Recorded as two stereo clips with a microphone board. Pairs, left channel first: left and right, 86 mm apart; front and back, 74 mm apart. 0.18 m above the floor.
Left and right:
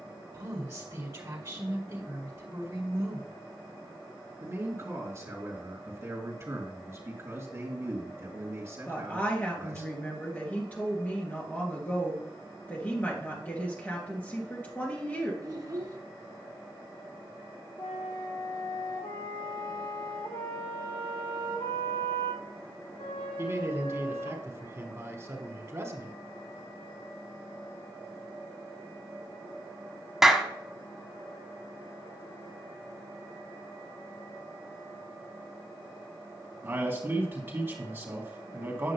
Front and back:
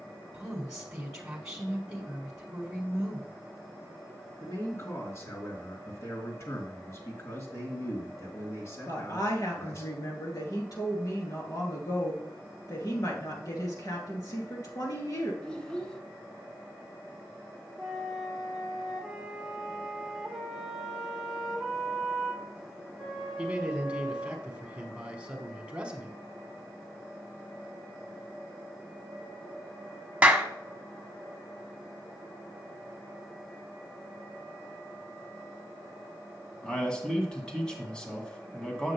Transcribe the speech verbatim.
Post the attraction of the Earth were removed. The main cause, however, of their return was because they knew that when they set but out... But I happen last... to remember that he told me not long ago that he might not get his captaincy for twenty years. Did he? He made it indeed effective for him by suddenly addressing him. I asked leave to teach myself, and I got it.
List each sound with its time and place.
0.3 s a woman speaking: 105° right, 1.7 m
4.4 s a man speaking: 40° right, 3 m
8.9 s a woman speaking: 20° left, 3 m
15.4 s a child speaking: 75° right, 1.7 m
17.8 s a flute: 85° left, 2.5 m
23.4 s a man speaking: 115° right, 1.2 m
30.2 s a clap: 165° right, 0.9 m
36.6 s a man speaking: 65° right, 1.7 m